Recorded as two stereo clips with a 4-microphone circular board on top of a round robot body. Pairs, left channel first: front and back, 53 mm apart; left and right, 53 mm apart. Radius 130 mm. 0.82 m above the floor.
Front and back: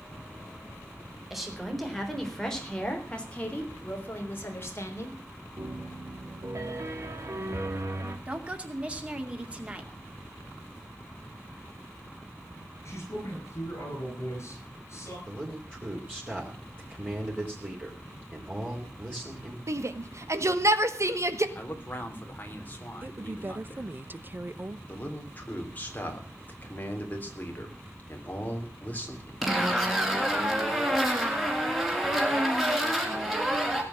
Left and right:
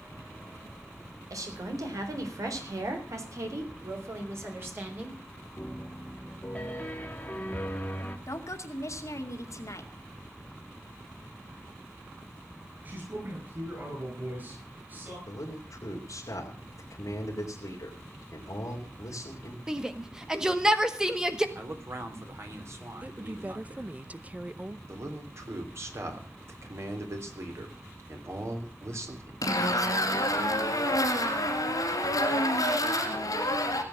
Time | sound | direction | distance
1.3 | a woman speaking | 95° right | 4.5 m
5.6 | a piano | 155° left | 2.5 m
8.3 | a woman speaking | 115° left | 2.5 m
12.8 | a man speaking | 35° right | 8.5 m
15.3 | a man speaking | 120° left | 3 m
19.7 | a shout | 170° right | 1.9 m
21.6 | a man speaking | 55° right | 3.5 m
23.0 | a woman speaking | 145° right | 1.0 m
24.9 | a man speaking | 60° right | 3.5 m
29.4 | a zipper | 95° left | 2 m